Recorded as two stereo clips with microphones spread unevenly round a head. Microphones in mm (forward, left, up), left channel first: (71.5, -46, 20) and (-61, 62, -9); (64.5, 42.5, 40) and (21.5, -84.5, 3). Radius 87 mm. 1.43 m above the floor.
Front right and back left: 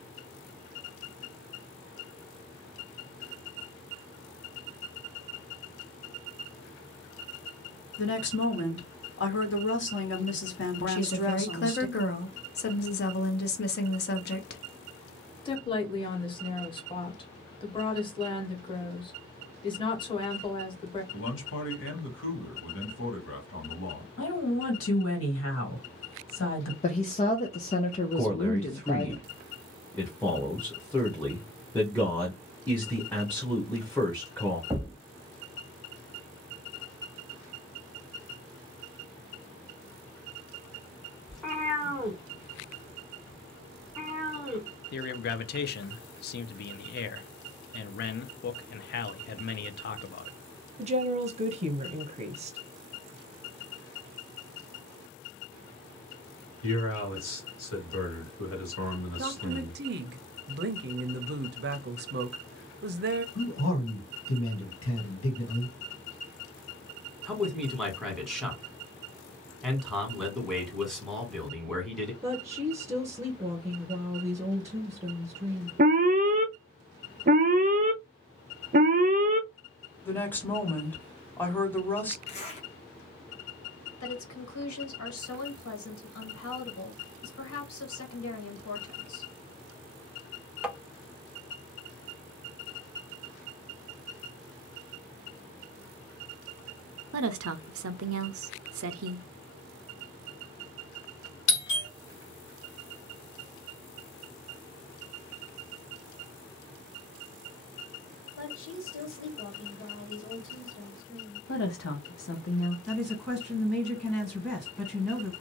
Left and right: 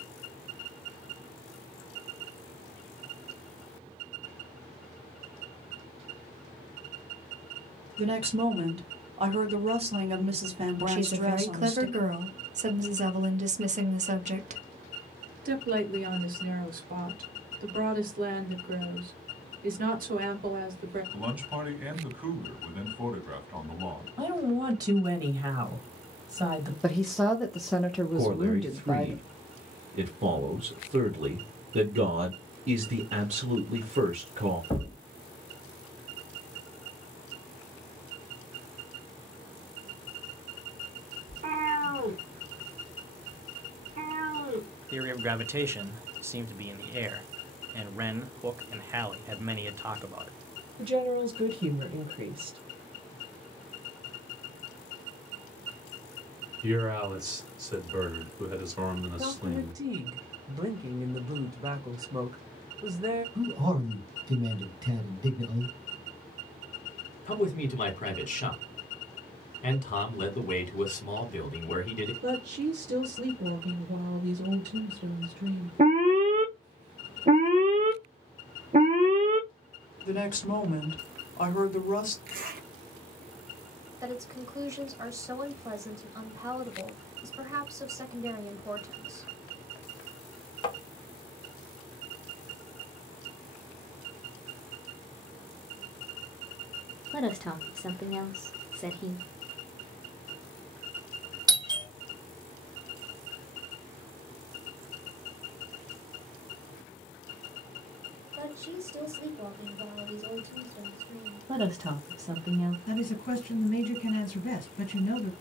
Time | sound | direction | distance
8.0 | a woman speaking | 60° right | 1.2 m
10.9 | a woman speaking | 75° right | 0.6 m
15.4 | a woman speaking | 105° right | 1.0 m
21.1 | a man speaking | 25° right | 1.4 m
24.2 | a woman speaking | 45° right | 1.6 m
26.8 | a woman speaking | 5° right | 0.5 m
28.1 | a man speaking | 125° right | 0.7 m
34.7 | a thud | 60° left | 1.2 m
41.3 | a cat meowing | 110° right | 1.1 m
44.9 | a man speaking | 60° right | 0.5 m
50.8 | a woman speaking | 165° right | 0.6 m
56.6 | a man speaking | 45° right | 1.5 m
59.2 | a woman speaking | 175° left | 0.6 m
63.4 | a man speaking | 45° right | 1.7 m
67.2 | a man speaking | 50° left | 1.3 m
72.2 | a woman speaking | 140° right | 0.6 m
75.8 | an alarm | 170° right | 0.5 m
80.0 | a woman speaking | 40° left | 1.1 m
82.3 | a zipper | 85° right | 1.0 m
84.0 | a woman speaking | 45° right | 1.6 m
90.6 | tapping | 50° left | 0.6 m
97.1 | a woman speaking | 155° left | 0.5 m
101.5 | a doorbell | 55° right | 1.0 m
108.4 | a woman speaking | 35° right | 1.4 m
111.5 | a woman speaking | 40° right | 0.8 m
112.9 | a woman speaking | 40° left | 1.5 m